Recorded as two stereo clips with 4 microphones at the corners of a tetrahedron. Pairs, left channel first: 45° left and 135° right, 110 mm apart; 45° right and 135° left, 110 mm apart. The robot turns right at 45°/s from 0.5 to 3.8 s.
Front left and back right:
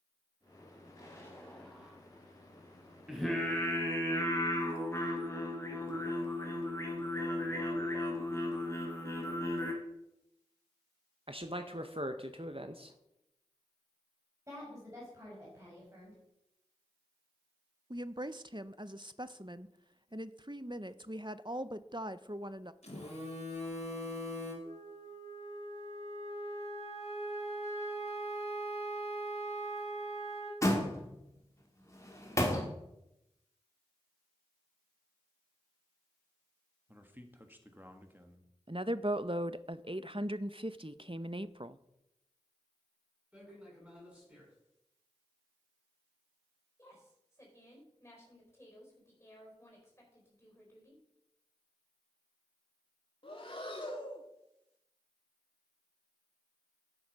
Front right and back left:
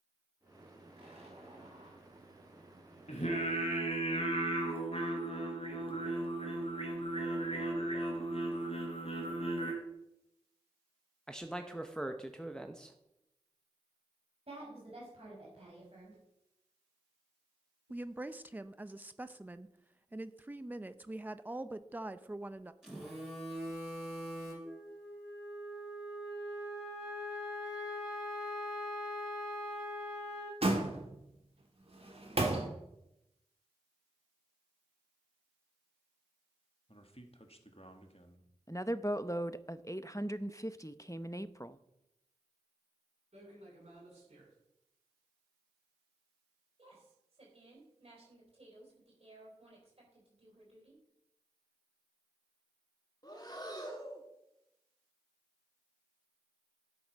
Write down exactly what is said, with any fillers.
I should like to refer to two events. That was the best part of it, Patty affirmed. We embraced him as a specimen, and in three minutes we had all but died for one another. When our feet touched the ground again. Another boatload of eight hundred fifty came in April. Spoken like a man of spirit. Yes, said Anne, mashing the potatoes with the air of one expected to do her duty.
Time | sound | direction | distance
1.0 | an explosion | 100° left | 4.5 m
3.1 | singing | 50° right | 2.5 m
11.3 | a man speaking | 125° right | 0.8 m
14.5 | a woman speaking | 165° left | 5 m
17.9 | a woman speaking | 155° right | 0.5 m
22.8 | a phone buzzing | 45° left | 4.5 m
24.6 | a flute | 145° right | 4 m
30.6 | a door slam | 105° left | 1.8 m
36.9 | a man speaking | 65° right | 1.4 m
38.7 | a woman speaking | 100° right | 0.6 m
43.3 | a man speaking | 145° left | 7.5 m
46.8 | a woman speaking | 110° left | 4.5 m
53.2 | breathing | 10° left | 1.6 m